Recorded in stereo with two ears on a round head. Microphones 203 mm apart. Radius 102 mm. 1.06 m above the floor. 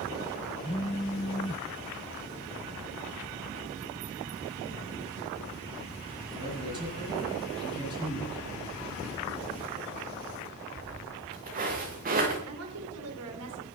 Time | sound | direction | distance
0.6 | a phone buzzing | 15° left (ahead or behind) | 0.8 m
6.3 | a man speaking | 20° right (ahead or behind) | 9.5 m
10.8 | footsteps | 40° right (ahead or behind) | 6 m
12.5 | a woman speaking | 75° right (ahead or behind) | 3.5 m